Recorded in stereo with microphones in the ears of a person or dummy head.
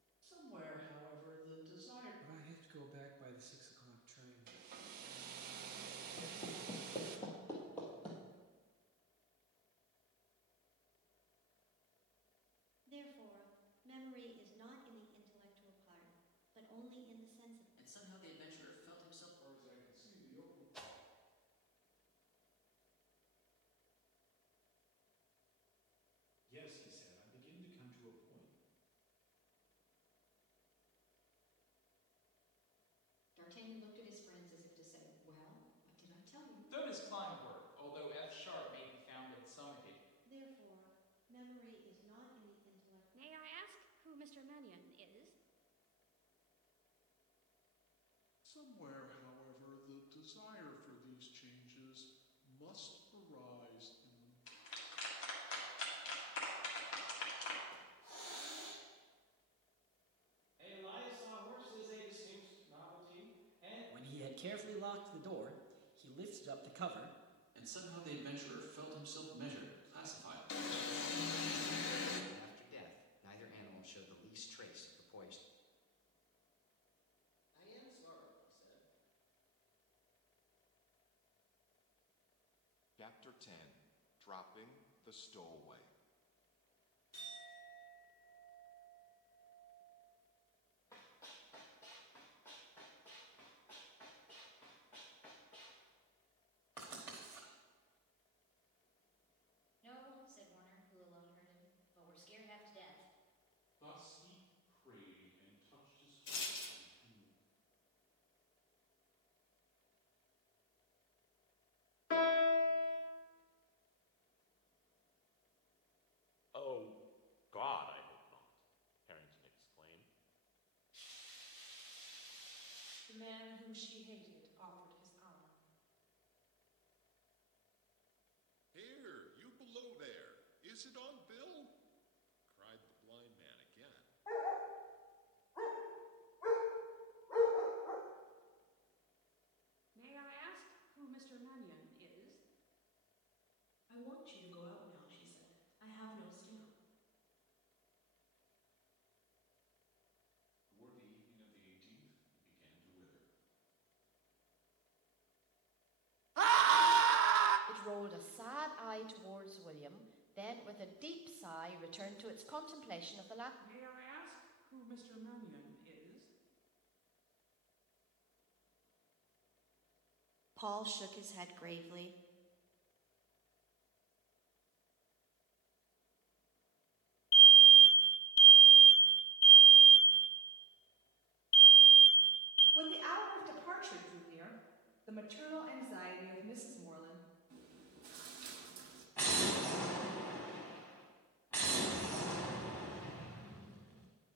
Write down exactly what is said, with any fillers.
Somewhere, however, the desire... I have to go back by the six o'clock train. Therefore, memory is not in the intellectual part, but only in the sensible. And somehow the adventurer felt himself... Or as I can see the open... Yes, he said, I begin to come to a point. D'Artagnan looked at his friends as if to say, well, what did I tell you? Though his fine work, although F sharp may be found in summity. Therefore, memory is not in the intellect. May I ask who Mister Mannion is? Somewhere, however, the desire for these changes must arise in the... Elias' horse is a distinct novelty, and... When he had carefully locked the door, he lifted up the cover, and somehow the adventurer felt himself measured, classified. After death, neither animal showed the least trace of the poison. I am sorry, he said. Chapter ten, Dropping the Stowaway. Said Warner, who alone heard him, but we're scared half to death. Thus he prayed and touched his face and he Oh, God, I hope not, Harrington exclaimed. The man whom she hated offered his arm. Here, you below there. Is it on Bill? Cried the blind man again. May I ask who Mister Mannion is? I want you to go out now, she said. I have no stamp. Toward the evening of the eighteenth, it began to wither. It rolled a sad eye towards William, then with a deep sigh returned to its contemplation of the lap. May I ask who Mister Mannion is? Paul shook his head gravely. When the hour of departure drew near, the maternal anxiety of Missus Morland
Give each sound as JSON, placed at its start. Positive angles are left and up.
{"t": 0.2, "sound": "a man speaking", "side_deg": 0, "distance_m": 3.0}
{"t": 2.2, "sound": "a man speaking", "side_deg": -50, "distance_m": 0.9}
{"t": 4.5, "sound": "a hair dryer", "side_deg": -50, "distance_m": 0.9}
{"t": 6.2, "sound": "footsteps", "side_deg": 45, "distance_m": 2.0}
{"t": 12.9, "sound": "a woman speaking", "side_deg": -30, "distance_m": 1.8}
{"t": 17.8, "sound": "a man speaking", "side_deg": 80, "distance_m": 2.0}
{"t": 19.4, "sound": "a man speaking", "side_deg": 5, "distance_m": 2.5}
{"t": 20.8, "sound": "a whoosh", "side_deg": 5, "distance_m": 1.5}
{"t": 26.5, "sound": "a man speaking", "side_deg": 20, "distance_m": 4.0}
{"t": 33.4, "sound": "a woman speaking", "side_deg": 40, "distance_m": 3.5}
{"t": 36.7, "sound": "a woman speaking", "side_deg": 80, "distance_m": 1.4}
{"t": 40.2, "sound": "a woman speaking", "side_deg": -40, "distance_m": 1.1}
{"t": 43.1, "sound": "a woman speaking", "side_deg": -40, "distance_m": 0.6}
{"t": 48.5, "sound": "a man speaking", "side_deg": 60, "distance_m": 1.0}
{"t": 54.5, "sound": "a clap", "side_deg": 70, "distance_m": 1.9}
{"t": 57.7, "sound": "a hiss", "side_deg": 15, "distance_m": 0.8}
{"t": 60.6, "sound": "a man speaking", "side_deg": -25, "distance_m": 3.0}
{"t": 63.9, "sound": "a man speaking", "side_deg": -55, "distance_m": 0.9}
{"t": 67.5, "sound": "a man speaking", "side_deg": -85, "distance_m": 1.2}
{"t": 70.5, "sound": "an alarm", "side_deg": 65, "distance_m": 0.9}
{"t": 72.3, "sound": "a man speaking", "side_deg": 70, "distance_m": 1.1}
{"t": 77.5, "sound": "a man speaking", "side_deg": 75, "distance_m": 2.0}
{"t": 83.0, "sound": "a man speaking", "side_deg": 30, "distance_m": 0.6}
{"t": 87.1, "sound": "a clink", "side_deg": 50, "distance_m": 3.0}
{"t": 90.9, "sound": "running footsteps", "side_deg": 15, "distance_m": 3.0}
{"t": 96.8, "sound": "writing", "side_deg": -15, "distance_m": 1.2}
{"t": 99.8, "sound": "a woman speaking", "side_deg": 10, "distance_m": 3.5}
{"t": 103.8, "sound": "a man speaking", "side_deg": 25, "distance_m": 2.5}
{"t": 106.3, "sound": "a rattle", "side_deg": 60, "distance_m": 0.8}
{"t": 112.1, "sound": "a piano", "side_deg": 45, "distance_m": 1.2}
{"t": 116.5, "sound": "a man speaking", "side_deg": 25, "distance_m": 0.5}
{"t": 120.9, "sound": "frying", "side_deg": 35, "distance_m": 4.0}
{"t": 123.1, "sound": "a woman speaking", "side_deg": -20, "distance_m": 2.0}
{"t": 128.7, "sound": "a man speaking", "side_deg": -55, "distance_m": 0.6}
{"t": 134.3, "sound": "a dog barking", "side_deg": 15, "distance_m": 1.0}
{"t": 139.9, "sound": "a woman speaking", "side_deg": -15, "distance_m": 1.4}
{"t": 143.9, "sound": "a woman speaking", "side_deg": 55, "distance_m": 1.8}
{"t": 150.7, "sound": "a man speaking", "side_deg": 5, "distance_m": 3.5}
{"t": 156.4, "sound": "a scream", "side_deg": -70, "distance_m": 0.7}
{"t": 157.7, "sound": "a woman speaking", "side_deg": -10, "distance_m": 0.6}
{"t": 163.6, "sound": "a woman speaking", "side_deg": -60, "distance_m": 0.9}
{"t": 170.6, "sound": "a woman speaking", "side_deg": -15, "distance_m": 0.6}
{"t": 177.3, "sound": "a fire alarm", "side_deg": 55, "distance_m": 1.8}
{"t": 182.8, "sound": "a woman speaking", "side_deg": -15, "distance_m": 1.3}
{"t": 187.5, "sound": "chewing", "side_deg": -50, "distance_m": 1.1}
{"t": 189.2, "sound": "an explosion", "side_deg": 10, "distance_m": 1.0}